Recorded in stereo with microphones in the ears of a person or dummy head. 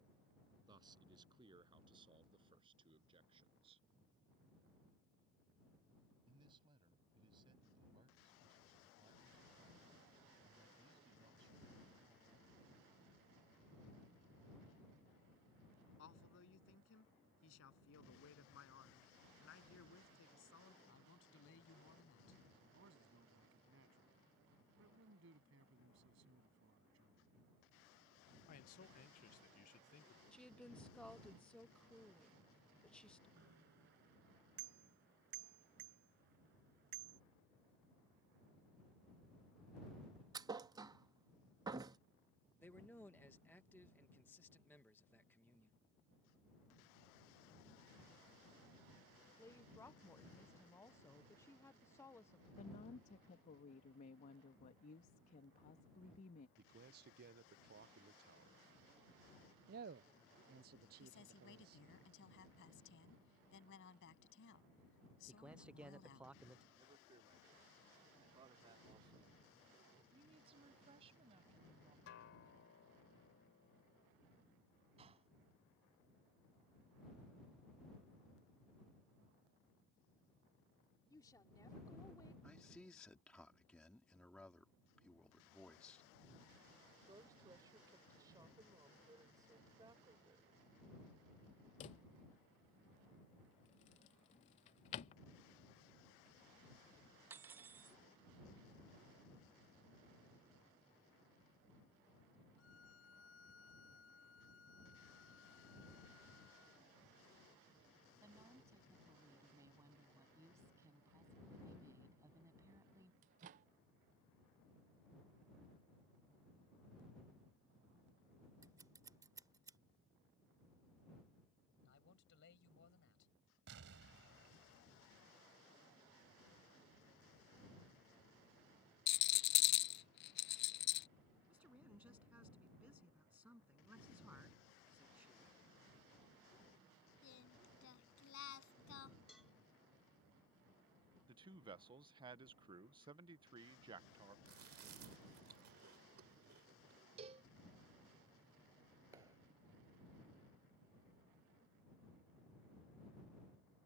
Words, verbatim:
Thus, it is clear how to solve the first two objections. In this letter, it is said that the archbishop and that these did not show. Awful though you think him, he shall feel the weight of my arm, and I herewith take a solemn... I want to delay you more than that. Yours is no doubt natural, but it wouldn't do to pamper them so soon before our journey. I am so anxious that you should think of it. She had been scalded so cruelly that she stopped. They were known as active and consistent members of that communion. Lady Throckmorton missed him also, but she had the solace of... The non-technical reader may wonder what use can possibly be made. He glanced again at the clock in the tower. No, answered the chief. He says he waited there until half past ten, then went on back to town. He so glanced again at the out. clock in the tower. You need some refreshment after the walk. You shall never go away. I see, said Todd again, in a rather bewildered voice. George Fletcher took the shop in Romford and sold tobacco The non-technical reader may wonder what use can possibly be made of an apparently... I won't delay you more than that. Mister Reardon just has to be busy about something. Bless his heart, said she. Glasgow. The two vessels had as crew seventy-three jack tar.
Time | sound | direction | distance
0.7 | a man speaking | 25° right (ahead or behind) | ?
6.3 | a man speaking | 30° right (ahead or behind) | ?
16.0 | a man speaking | 75° left (ahead or behind) | ?
20.9 | a man speaking | 75° left (ahead or behind) | ?
22.6 | a man speaking | 70° right (ahead or behind) | ?
28.5 | a man speaking | 50° left (ahead or behind) | ?
30.3 | a woman speaking | 5° left (ahead or behind) | ?
33.4 | a bicycle bell | 60° right (ahead or behind) | ?
40.3 | a thud | 15° right (ahead or behind) | ?
42.6 | a man speaking | 5° left (ahead or behind) | ?
49.4 | a woman speaking | 15° left (ahead or behind) | ?
52.6 | a woman speaking | 45° left (ahead or behind) | ?
56.6 | a man speaking | 60° right (ahead or behind) | ?
59.7 | a man speaking | 60° right (ahead or behind) | ?
61.0 | a woman speaking | 70° left (ahead or behind) | ?
65.3 | a man speaking | 10° right (ahead or behind) | ?
66.7 | a man speaking | 25° right (ahead or behind) | ?
70.1 | a woman speaking | 35° right (ahead or behind) | ?
72.1 | a guitar | 70° left (ahead or behind) | ?
75.0 | a gunshot | 35° right (ahead or behind) | ?
81.1 | a woman speaking | 20° left (ahead or behind) | ?
82.4 | a man speaking | 10° left (ahead or behind) | ?
87.1 | a woman speaking | 25° right (ahead or behind) | ?
91.8 | a drawer | 35° left (ahead or behind) | ?
97.3 | cutlery clinking | 15° right (ahead or behind) | ?
102.6 | a violin | 75° left (ahead or behind) | ?
108.2 | a woman speaking | 20° right (ahead or behind) | ?
113.2 | a microwave | 30° right (ahead or behind) | ?
118.6 | scissors | 15° right (ahead or behind) | ?
121.8 | a man speaking | 65° left (ahead or behind) | ?
123.7 | an explosion | 70° right (ahead or behind) | ?
129.1 | a rattle | 55° left (ahead or behind) | ?
131.5 | a man speaking | 10° right (ahead or behind) | ?
137.2 | singing | 80° left | ?
139.3 | a cowbell | centre (ahead or behind) | ?
141.3 | a man speaking | 25° right (ahead or behind) | ?
144.4 | chewing | 55° right (ahead or behind) | ?
147.2 | a cowbell | 40° right (ahead or behind) | ?
149.1 | a clap | 20° right (ahead or behind) | ?